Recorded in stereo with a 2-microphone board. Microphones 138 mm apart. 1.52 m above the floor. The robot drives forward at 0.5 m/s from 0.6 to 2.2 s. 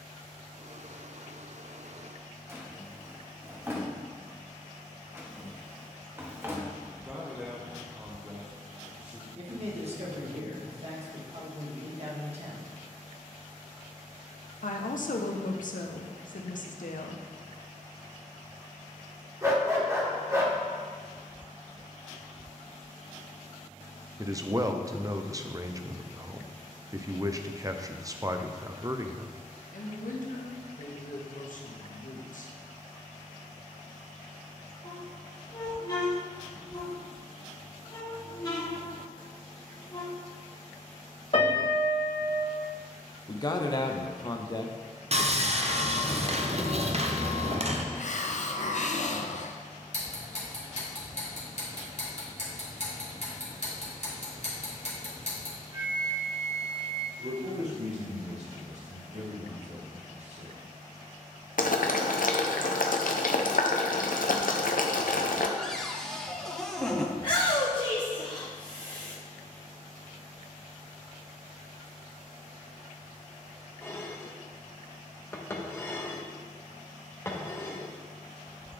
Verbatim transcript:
If you made the discovery here, facts would probably be out of town. I also will hope so, said Missus Dale. It is well to know this arrangement of the home, if you wish to capture the spider without hurting her. In the winter, they live mostly in woods. We got it out in the front deck. The reporter's reasoning was just everyone felt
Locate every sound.
2.5 s a drawer: 15° right (ahead or behind), 1.0 m
6.9 s a man speaking: 10° right (ahead or behind), 0.8 m
9.3 s a man speaking: 50° right (ahead or behind), 1.5 m
14.6 s a woman speaking: 70° left (ahead or behind), 0.7 m
19.4 s a dog barking: 20° right (ahead or behind), 1.4 m
24.2 s a man speaking: 25° right (ahead or behind), 0.5 m
29.7 s a woman speaking: 70° left (ahead or behind), 1.1 m
34.8 s a squeak: 30° left (ahead or behind), 1.9 m
41.3 s a piano: 45° left (ahead or behind), 2.5 m
43.3 s a man speaking: 30° left (ahead or behind), 0.5 m
45.1 s sawing: 50° right (ahead or behind), 0.6 m
48.0 s a hiss: 60° left (ahead or behind), 0.6 m
49.9 s ticking: 55° left (ahead or behind), 2.5 m
55.7 s a flute: 35° right (ahead or behind), 1.2 m
57.2 s a man speaking: 55° right (ahead or behind), 2 m
61.6 s boiling: 75° left (ahead or behind), 0.6 m
65.6 s a cupboard door: 5° left (ahead or behind), 0.8 m
67.2 s a shout: 35° left (ahead or behind), 0.9 m
73.8 s dishes clattering: 15° left (ahead or behind), 0.8 m